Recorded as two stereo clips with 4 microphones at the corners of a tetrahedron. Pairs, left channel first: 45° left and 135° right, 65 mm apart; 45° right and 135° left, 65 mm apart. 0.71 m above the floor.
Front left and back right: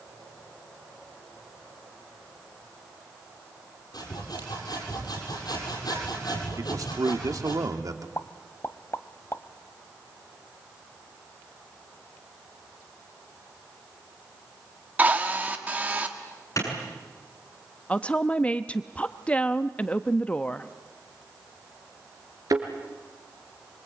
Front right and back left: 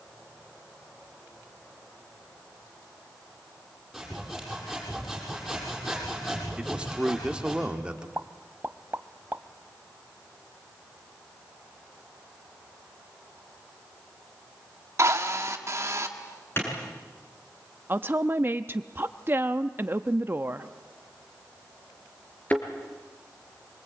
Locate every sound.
3.9 s sawing: 50° left, 7 m
6.6 s a man speaking: 150° right, 1.6 m
8.2 s a pop: 85° left, 0.8 m
15.0 s a drill: 165° left, 1.7 m
16.6 s a clap: 10° left, 7 m
17.9 s a woman speaking: 105° left, 0.6 m
22.5 s a thud: 110° right, 3.5 m